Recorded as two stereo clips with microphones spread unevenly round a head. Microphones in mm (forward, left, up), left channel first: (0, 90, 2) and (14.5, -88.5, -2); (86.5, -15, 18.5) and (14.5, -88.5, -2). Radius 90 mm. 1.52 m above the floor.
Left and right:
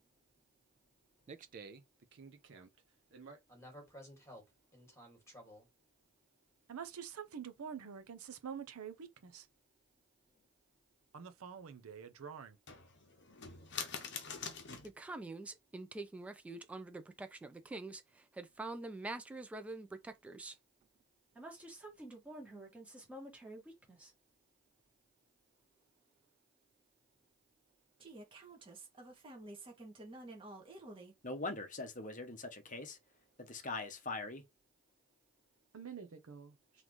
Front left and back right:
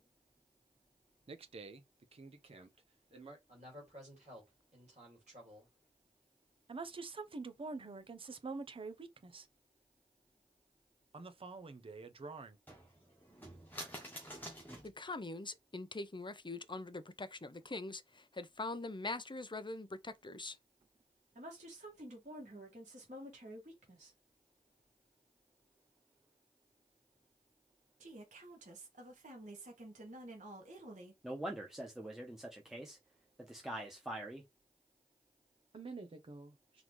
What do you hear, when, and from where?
1.3 s a man speaking: 125° right, 0.5 m; by 3.4 s 105° right, 1.9 m
3.5 s a man speaking: 170° left, 2 m
6.7 s a woman speaking: 95° right, 0.7 m
11.1 s a man speaking: 100° right, 0.7 m
12.7 s a cupboard door: 125° left, 0.8 m
14.8 s a man speaking: 5° right, 0.6 m
21.4 s a woman speaking: 170° right, 1.7 m
28.0 s a woman speaking: 150° right, 1.6 m
31.2 s a man speaking: 140° left, 0.8 m
35.7 s a woman speaking: 100° right, 0.8 m